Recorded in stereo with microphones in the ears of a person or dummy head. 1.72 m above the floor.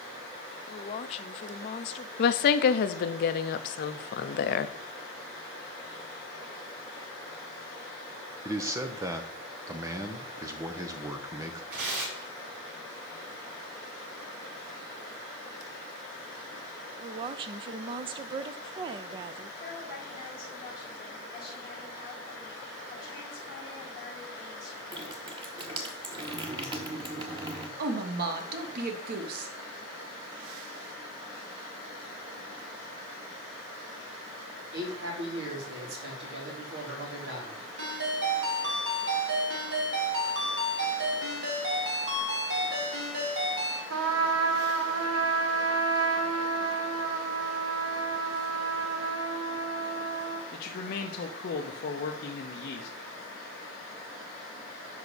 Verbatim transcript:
We're watching for the monster. Vasenka has been getting up some fun there. It is said that a man is what his work makes. We're watching for the monster bird of prey, rather. Girl recognized so much of it that she had to help a transplanted bird. Oh, Mama, don't be a goose. Eight happy years they had spent together before their mother died. It should remain till cool before working in the yeast.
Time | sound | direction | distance
0.7 | a woman speaking | 35° left (ahead or behind) | 0.7 m
2.2 | a woman speaking | 55° left (ahead or behind) | 0.6 m
8.4 | a man speaking | 10° right (ahead or behind) | 0.8 m
11.7 | tearing paper | 70° right (ahead or behind) | 5.5 m
17.0 | a woman speaking | 30° right (ahead or behind) | 0.5 m
19.6 | a woman speaking | 30° left (ahead or behind) | 5.5 m
24.9 | dripping | 30° right (ahead or behind) | 1.4 m
27.8 | a woman speaking | 60° right (ahead or behind) | 1.5 m
34.7 | a man speaking | 65° right (ahead or behind) | 3.5 m
37.8 | a ringtone | 65° right (ahead or behind) | 1.9 m
43.9 | a trumpet | 80° right | 1.1 m
50.5 | a man speaking | 55° left (ahead or behind) | 0.9 m